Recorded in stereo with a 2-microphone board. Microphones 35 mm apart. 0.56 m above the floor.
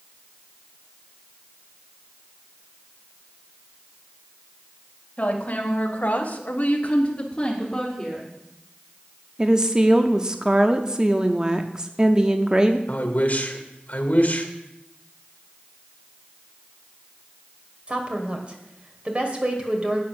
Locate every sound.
5.2 s a woman speaking: 40° left (ahead or behind), 3 m; by 8.3 s centre (ahead or behind), 2.5 m
9.4 s a woman speaking: 25° right (ahead or behind), 0.8 m
12.9 s a man speaking: 45° left (ahead or behind), 1.9 m
17.9 s a woman speaking: 35° right (ahead or behind), 1.9 m